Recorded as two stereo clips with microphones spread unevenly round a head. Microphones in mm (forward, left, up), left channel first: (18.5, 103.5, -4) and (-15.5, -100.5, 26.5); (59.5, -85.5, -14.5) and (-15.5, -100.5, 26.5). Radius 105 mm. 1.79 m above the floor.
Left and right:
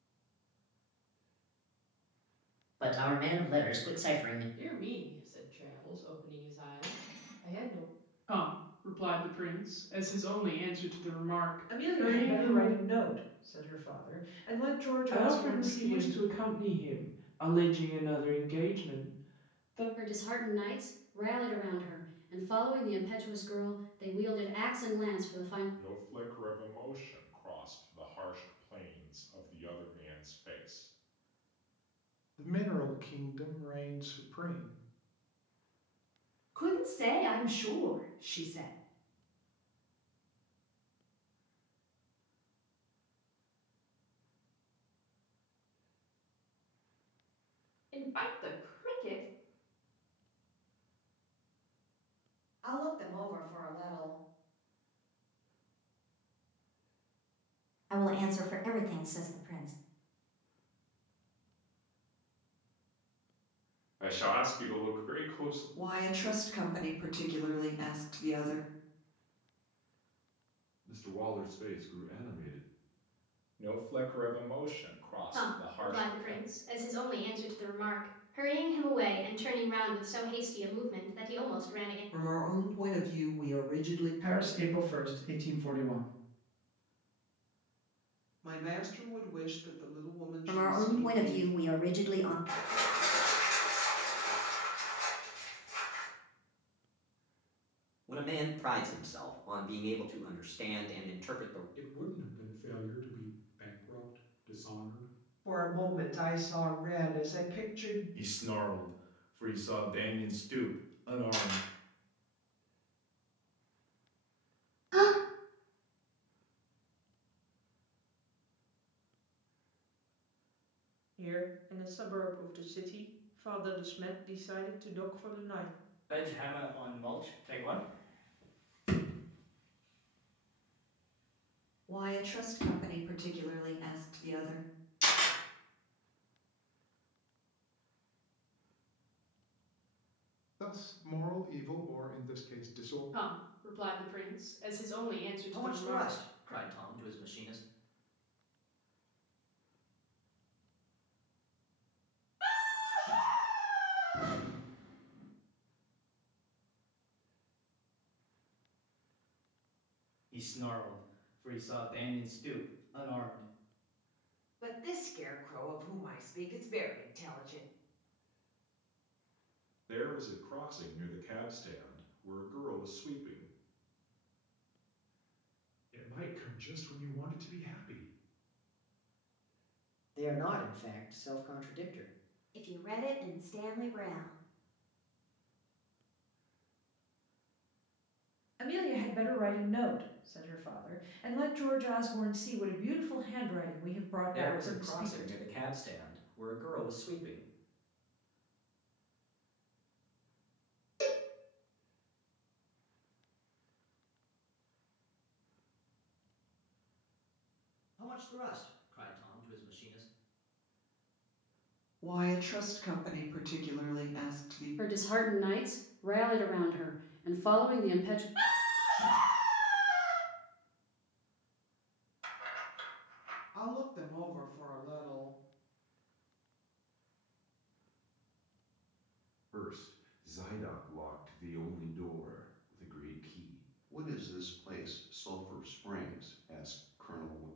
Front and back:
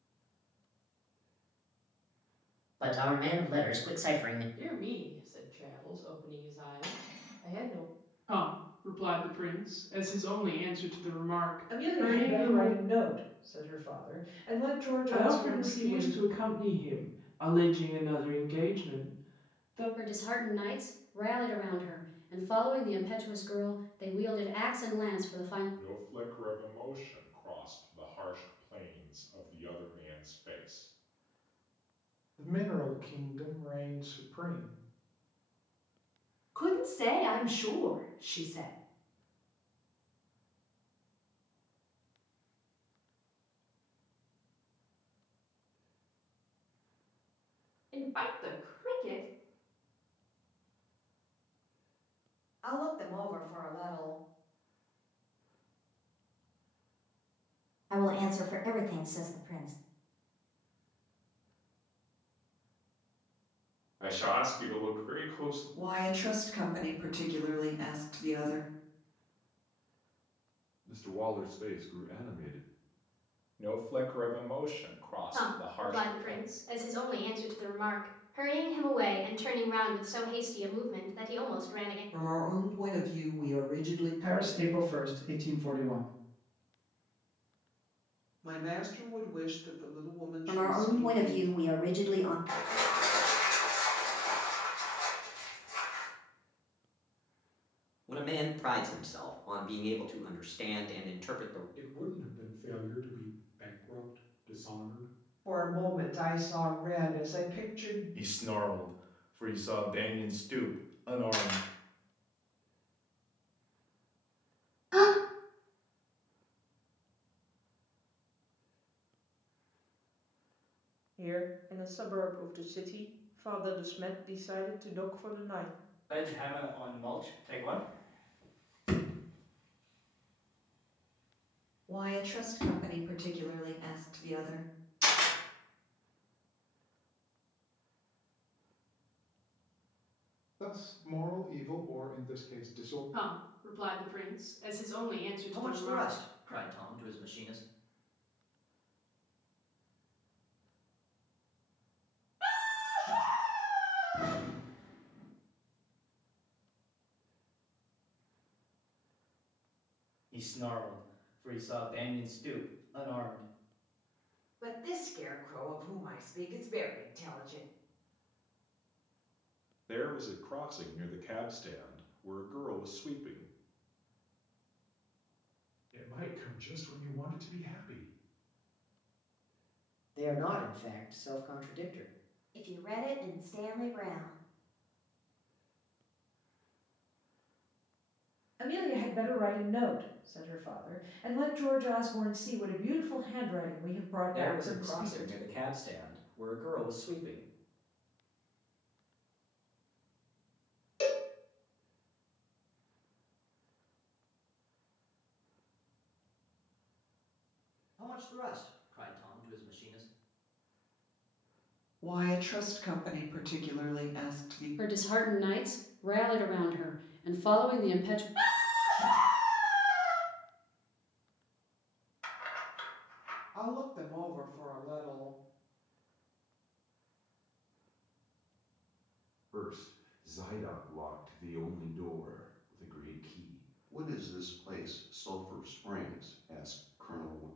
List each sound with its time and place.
2.8 s a man speaking: 175° left, 1.5 m; by 4.5 s 115° right, 0.5 m
4.5 s a woman speaking: 165° right, 1.4 m
6.8 s cutlery clinking: 175° left, 1.9 m
8.3 s a woman speaking: 155° left, 1.7 m
11.7 s a woman speaking: 140° left, 1.3 m
15.1 s a woman speaking: 155° left, 1.7 m
20.0 s a woman speaking: 65° right, 0.8 m
25.8 s a man speaking: 170° left, 1.7 m
32.4 s a man speaking: 105° left, 0.5 m
36.5 s a woman speaking: 70° right, 1.1 m
47.9 s a woman speaking: 135° left, 1.0 m
52.6 s a woman speaking: 70° right, 1.1 m
57.9 s a woman speaking: 175° left, 0.9 m
64.0 s a man speaking: straight behind, 1.1 m
65.8 s a woman speaking: 155° left, 0.8 m
70.8 s a man speaking: 160° left, 1.1 m
73.6 s a man speaking: 105° right, 0.5 m
75.3 s a woman speaking: 175° left, 1.4 m
82.1 s a woman speaking: 145° left, 1.0 m
84.2 s a man speaking: 160° right, 1.4 m
88.4 s a woman speaking: straight behind, 1.9 m
90.5 s a woman speaking: 35° left, 0.5 m
92.5 s crushing: 50° left, 1.1 m
98.1 s a man speaking: 140° right, 0.7 m
101.8 s a man speaking: 100° left, 0.8 m
105.5 s a woman speaking: 105° left, 1.0 m
108.2 s a man speaking: 110° right, 0.8 m
111.3 s a camera shutter: 85° right, 0.6 m
114.9 s a gasp: 115° right, 0.6 m
121.2 s a woman speaking: 125° right, 0.6 m
126.1 s hammering: 60° left, 1.3 m
131.9 s a woman speaking: 145° left, 1.3 m
135.0 s a camera shutter: 140° left, 1.9 m
140.6 s a man speaking: 50° left, 0.5 m
143.1 s a woman speaking: 170° right, 1.7 m
145.5 s a man speaking: 155° left, 0.9 m
152.4 s laughter: 125° left, 1.4 m
154.1 s an explosion: 55° right, 1.5 m
160.3 s a man speaking: 165° left, 1.4 m
164.6 s a woman speaking: 155° left, 1.6 m
169.9 s a man speaking: 90° right, 0.5 m
175.9 s a man speaking: 135° left, 1.7 m
180.2 s a man speaking: 15° left, 0.6 m
182.5 s a woman speaking: 120° left, 1.2 m
188.6 s a woman speaking: 170° left, 0.6 m
194.3 s a man speaking: 170° left, 0.7 m
201.0 s a cowbell: 5° left, 0.6 m
208.0 s a man speaking: 140° left, 1.8 m
212.0 s a woman speaking: 10° left, 0.6 m
214.8 s a woman speaking: straight ahead, 0.5 m
218.3 s laughter: 175° right, 1.9 m
222.2 s keys jangling: 100° right, 0.8 m
223.5 s a woman speaking: 130° left, 1.3 m
229.5 s a man speaking: 175° left, 1.8 m
233.9 s a man speaking: 170° left, 0.9 m